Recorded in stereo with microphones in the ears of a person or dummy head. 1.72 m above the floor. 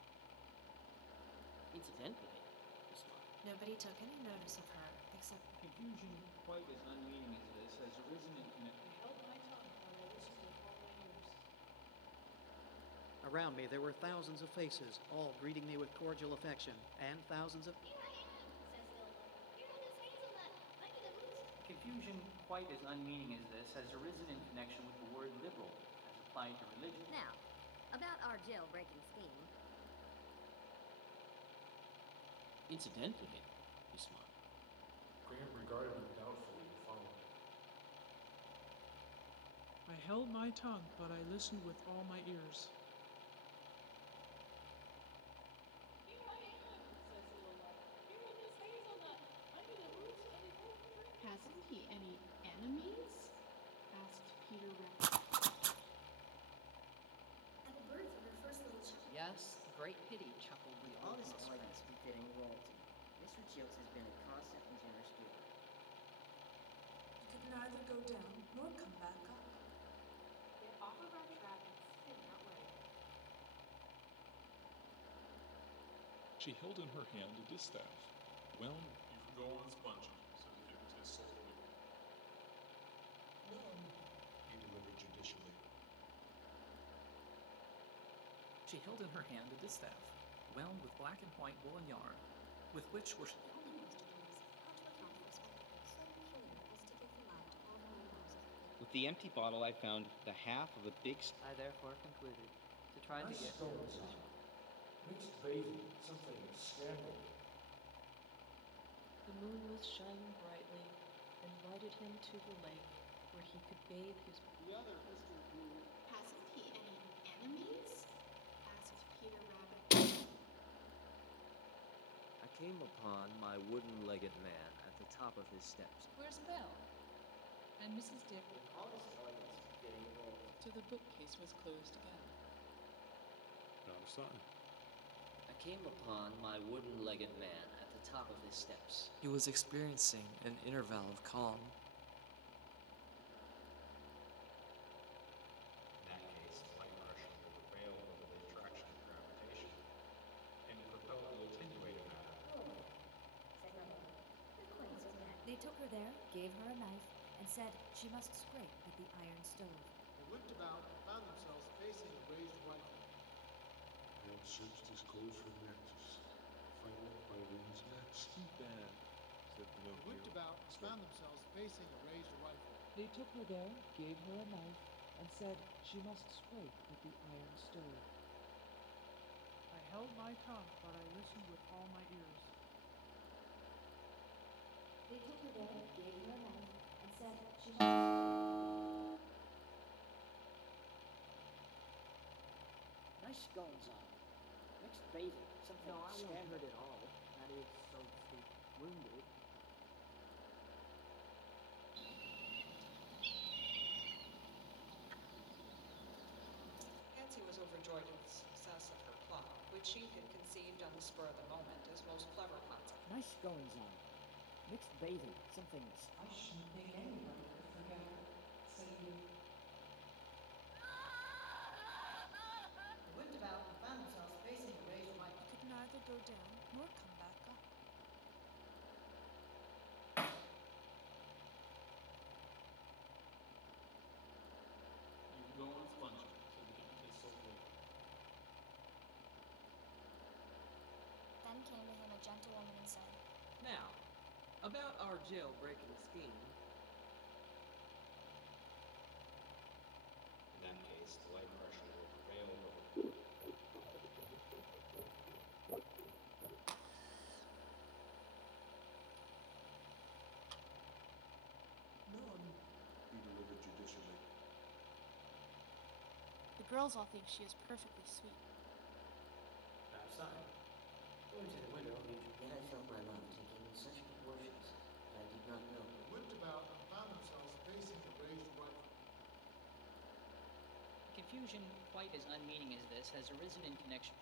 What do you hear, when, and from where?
1.7 s a man speaking: 5° right (ahead or behind), 1.6 m; by 3.3 s 35° left (ahead or behind), 1.0 m
3.4 s a woman speaking: 85° right, 2.5 m
5.5 s a man speaking: 80° left, 3 m
8.8 s a woman speaking: 35° left (ahead or behind), 7 m
13.2 s a man speaking: 50° left (ahead or behind), 0.6 m
17.8 s a woman speaking: 40° left (ahead or behind), 6.5 m
21.6 s a man speaking: 10° right (ahead or behind), 4 m
27.1 s a woman speaking: 45° left (ahead or behind), 0.9 m
32.7 s a man speaking: 45° right (ahead or behind), 1.2 m
35.3 s a man speaking: 30° right (ahead or behind), 6.5 m
39.9 s a woman speaking: 75° left (ahead or behind), 0.8 m
46.1 s a woman speaking: 30° left (ahead or behind), 5.5 m
51.2 s a woman speaking: 45° left (ahead or behind), 2.5 m
55.0 s a zipper: 70° right (ahead or behind), 0.9 m
57.6 s a woman speaking: 50° right (ahead or behind), 8 m
59.1 s a woman speaking: 10° left (ahead or behind), 2.5 m
60.8 s a man speaking: 60° left (ahead or behind), 2.5 m
67.2 s a woman speaking: 70° right (ahead or behind), 5.5 m
70.6 s a woman speaking: 10° left (ahead or behind), 5.5 m
76.4 s a man speaking: 35° left (ahead or behind), 1.2 m
79.0 s a man speaking: 75° right (ahead or behind), 9.5 m
83.4 s a man speaking: 40° right (ahead or behind), 5 m
88.7 s a man speaking: 45° right (ahead or behind), 1.7 m
93.4 s a woman speaking: 75° left (ahead or behind), 6.5 m
98.8 s a man speaking: 35° left (ahead or behind), 0.7 m
101.4 s a man speaking: 5° left (ahead or behind), 1.3 m
103.2 s a man speaking: 15° right (ahead or behind), 8.5 m
109.3 s a woman speaking: centre (ahead or behind), 3 m
114.6 s a woman speaking: 25° left (ahead or behind), 3.5 m
116.1 s a woman speaking: 80° left, 5.5 m
119.9 s a door slam: 55° left (ahead or behind), 1.3 m
122.4 s a man speaking: 50° left (ahead or behind), 0.6 m
126.2 s a woman speaking: 25° right (ahead or behind), 3 m
128.5 s a man speaking: centre (ahead or behind), 7.5 m
130.6 s a woman speaking: 30° right (ahead or behind), 3.5 m
133.9 s a man speaking: 55° left (ahead or behind), 0.7 m
135.5 s a man speaking: 45° right (ahead or behind), 3.5 m
139.2 s a man speaking: 75° right (ahead or behind), 1.0 m
146.0 s a man speaking: 55° left (ahead or behind), 7.5 m
152.4 s a woman speaking: 45° left (ahead or behind), 8 m
155.4 s a woman speaking: 40° right (ahead or behind), 1.5 m
160.2 s a man speaking: 80° left, 5 m
164.2 s a man speaking: 65° left (ahead or behind), 5.5 m
168.4 s a man speaking: 25° right (ahead or behind), 2 m
169.9 s a man speaking: 60° left (ahead or behind), 1.4 m
172.9 s a woman speaking: 30° left (ahead or behind), 0.9 m
179.7 s a woman speaking: 10° right (ahead or behind), 0.9 m
185.1 s a woman speaking: 25° right (ahead or behind), 4.5 m
187.8 s a guitar: 5° left (ahead or behind), 1.1 m
193.2 s a man speaking: 5° left (ahead or behind), 3 m
195.8 s a man speaking: 15° left (ahead or behind), 0.7 m
202.0 s a bird: 30° right (ahead or behind), 2.5 m
207.1 s a woman speaking: 75° right (ahead or behind), 6 m
213.1 s a man speaking: 30° left (ahead or behind), 0.7 m
216.2 s a woman speaking: 25° right (ahead or behind), 8.5 m
220.7 s crying: 5° right (ahead or behind), 1.3 m
223.1 s a man speaking: 45° right (ahead or behind), 9.5 m
225.4 s a woman speaking: 75° right (ahead or behind), 0.9 m
230.2 s hammering: 10° left (ahead or behind), 1.6 m
235.3 s a man speaking: 35° left (ahead or behind), 5.5 m
241.4 s a woman speaking: 80° right, 1.7 m
243.6 s a woman speaking: 60° right (ahead or behind), 1.8 m
250.5 s a man speaking: 85° left, 6.5 m
253.0 s scissors: 10° left (ahead or behind), 0.5 m
256.7 s a crack: 60° right (ahead or behind), 1.1 m
262.1 s a man speaking: 70° right (ahead or behind), 3.5 m
266.6 s a woman speaking: 55° right (ahead or behind), 0.6 m
269.9 s a man speaking: 30° right (ahead or behind), 8 m
272.4 s a man speaking: 20° right (ahead or behind), 8.5 m
276.0 s a man speaking: 85° right, 9 m
281.1 s a man speaking: 40° right (ahead or behind), 3 m